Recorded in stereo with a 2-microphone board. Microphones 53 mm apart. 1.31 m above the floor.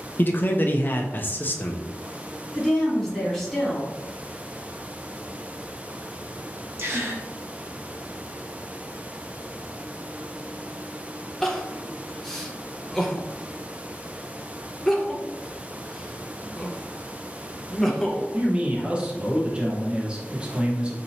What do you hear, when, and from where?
0.2 s a man speaking: 40° left (ahead or behind), 0.5 m
2.5 s a woman speaking: centre (ahead or behind), 1.8 m
6.8 s a gasp: 45° right (ahead or behind), 0.7 m
11.4 s crying: 5° left (ahead or behind), 0.7 m
18.3 s a man speaking: 20° right (ahead or behind), 1.2 m